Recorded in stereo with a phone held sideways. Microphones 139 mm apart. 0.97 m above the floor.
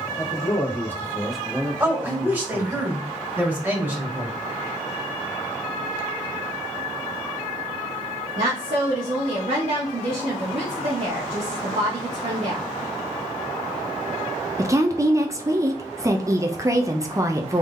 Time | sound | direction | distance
0.2 | a man speaking | 25° left (ahead or behind) | 1.7 m
1.8 | a man speaking | 15° right (ahead or behind) | 2 m
8.4 | a woman speaking | 50° right (ahead or behind) | 1.4 m
14.6 | a woman speaking | 20° right (ahead or behind) | 0.6 m